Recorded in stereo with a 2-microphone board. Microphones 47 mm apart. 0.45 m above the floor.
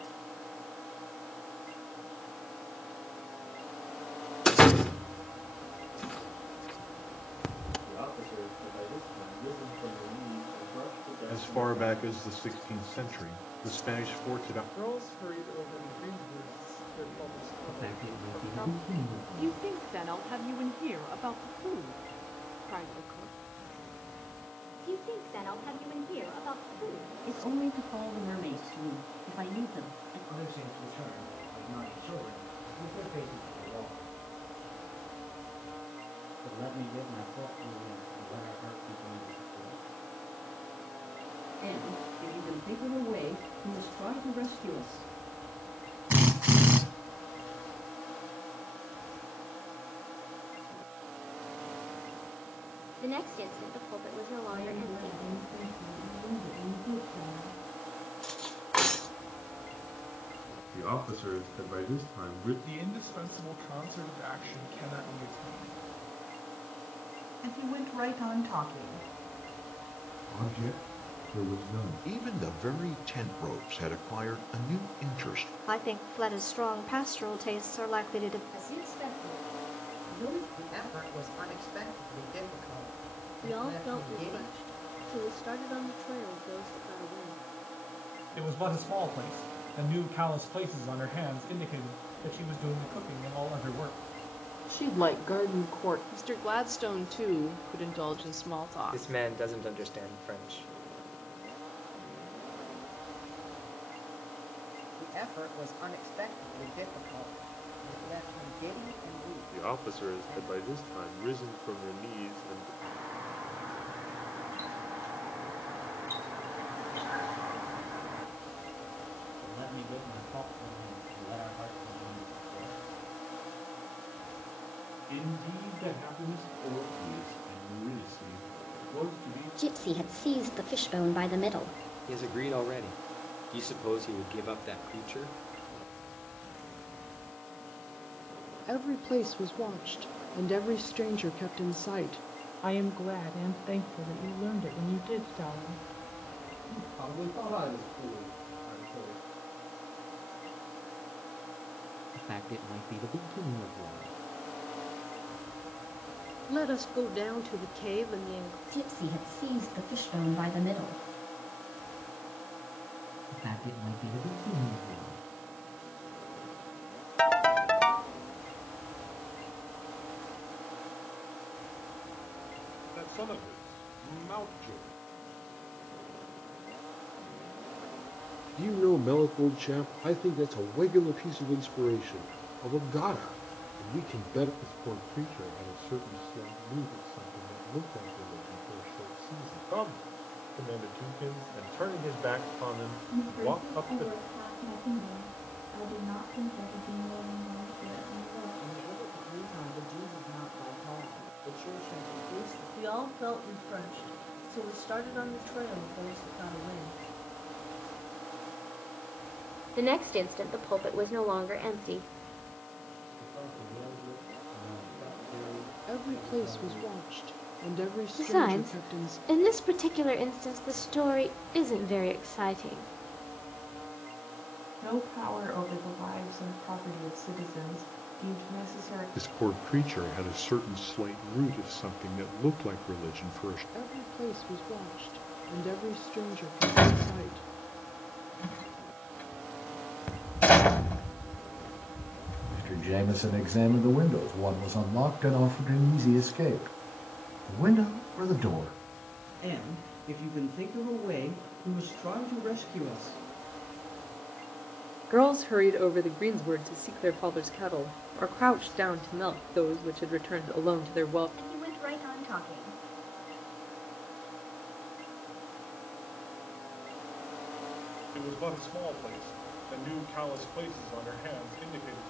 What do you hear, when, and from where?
4.5 s a door slam: 15° left (ahead or behind), 0.8 m
7.9 s a man speaking: 70° right (ahead or behind), 10 m
11.3 s a man speaking: 30° left (ahead or behind), 1.5 m
14.7 s a woman speaking: 45° left (ahead or behind), 1.5 m
17.7 s a man speaking: 65° right (ahead or behind), 4.5 m
19.4 s a woman speaking: 30° right (ahead or behind), 0.9 m
24.9 s a woman speaking: 35° left (ahead or behind), 1.6 m
27.3 s a woman speaking: 40° right (ahead or behind), 3.5 m
30.3 s a man speaking: 70° right (ahead or behind), 5.5 m
36.4 s a man speaking: 80° right, 7 m
41.6 s a woman speaking: 65° right (ahead or behind), 7.5 m
46.1 s a drill: 45° right (ahead or behind), 1.4 m
53.0 s a woman speaking: 40° right (ahead or behind), 1.1 m
54.5 s a woman speaking: 70° right (ahead or behind), 6.5 m
58.2 s cutlery clinking: 15° left (ahead or behind), 0.6 m
60.7 s a man speaking: 40° right (ahead or behind), 4.5 m
62.6 s a man speaking: 40° right (ahead or behind), 2.5 m
67.4 s a woman speaking: 60° right (ahead or behind), 3.5 m
70.3 s a man speaking: 25° right (ahead or behind), 3.5 m
72.0 s a man speaking: 15° left (ahead or behind), 0.9 m
75.7 s a woman speaking: 25° left (ahead or behind), 0.9 m
78.5 s a woman speaking: 70° right (ahead or behind), 8 m
80.6 s a woman speaking: 20° right (ahead or behind), 6 m
83.4 s a woman speaking: 10° right (ahead or behind), 0.8 m
88.4 s a man speaking: 45° right (ahead or behind), 2 m
94.7 s a woman speaking: 50° left (ahead or behind), 1.2 m
96.1 s a woman speaking: 5° left (ahead or behind), 1.0 m
98.9 s a man speaking: 10° right (ahead or behind), 1.3 m
105.0 s a woman speaking: 65° right (ahead or behind), 1.8 m
109.5 s a man speaking: 15° left (ahead or behind), 0.8 m
112.8 s a doorbell: 75° right (ahead or behind), 5 m
119.4 s a man speaking: 75° right (ahead or behind), 10 m
125.1 s a man speaking: 70° right (ahead or behind), 8.5 m
129.6 s a woman speaking: 15° left (ahead or behind), 1.2 m
132.1 s a man speaking: 20° left (ahead or behind), 1.1 m
138.7 s a woman speaking: 25° left (ahead or behind), 0.7 m
142.6 s a woman speaking: 15° left (ahead or behind), 1.6 m
146.7 s a man speaking: 80° right, 9 m
152.2 s a man speaking: 20° right (ahead or behind), 0.7 m
156.5 s a woman speaking: 10° left (ahead or behind), 0.9 m
158.7 s a woman speaking: 60° right (ahead or behind), 3.5 m
163.3 s a man speaking: 65° right (ahead or behind), 4 m
167.2 s a ringtone: 20° left (ahead or behind), 1.0 m
172.9 s a man speaking: 45° left (ahead or behind), 1.2 m
178.6 s a man speaking: 10° right (ahead or behind), 1.0 m
184.6 s a man speaking: 30° right (ahead or behind), 1.4 m
189.7 s a man speaking: 40° right (ahead or behind), 1.9 m
193.1 s a woman speaking: 70° right (ahead or behind), 4.5 m
198.6 s a woman speaking: 20° left (ahead or behind), 1.6 m
202.8 s a woman speaking: 40° right (ahead or behind), 2.5 m
209.8 s a woman speaking: 40° right (ahead or behind), 1.3 m
213.2 s a man speaking: 60° right (ahead or behind), 9 m
215.9 s a woman speaking: centre (ahead or behind), 0.8 m
218.2 s a woman speaking: 15° left (ahead or behind), 0.9 m
224.8 s a woman speaking: 65° right (ahead or behind), 4 m
229.2 s a man speaking: 5° left (ahead or behind), 0.9 m
233.7 s a woman speaking: 25° left (ahead or behind), 1.0 m
236.6 s a door slam: 35° left (ahead or behind), 1.6 m
242.5 s a man speaking: 55° right (ahead or behind), 2.5 m
249.4 s a woman speaking: 70° right (ahead or behind), 5.5 m
255.1 s a woman speaking: 30° right (ahead or behind), 1.0 m
261.4 s a woman speaking: 40° right (ahead or behind), 3 m
268.1 s a man speaking: 30° left (ahead or behind), 2 m